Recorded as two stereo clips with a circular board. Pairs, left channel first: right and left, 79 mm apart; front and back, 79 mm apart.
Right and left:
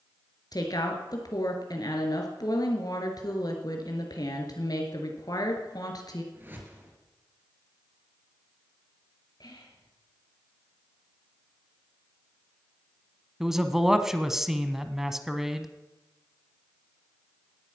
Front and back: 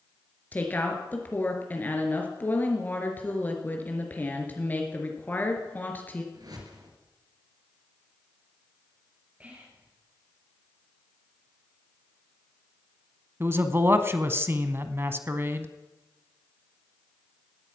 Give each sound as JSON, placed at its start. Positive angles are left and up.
{"t": 0.5, "sound": "a woman speaking", "azimuth_deg": -65, "distance_m": 3.5}
{"t": 6.3, "sound": "a whoosh", "azimuth_deg": 155, "distance_m": 3.5}
{"t": 9.4, "sound": "whispering", "azimuth_deg": -110, "distance_m": 3.5}
{"t": 13.4, "sound": "a man speaking", "azimuth_deg": 170, "distance_m": 1.2}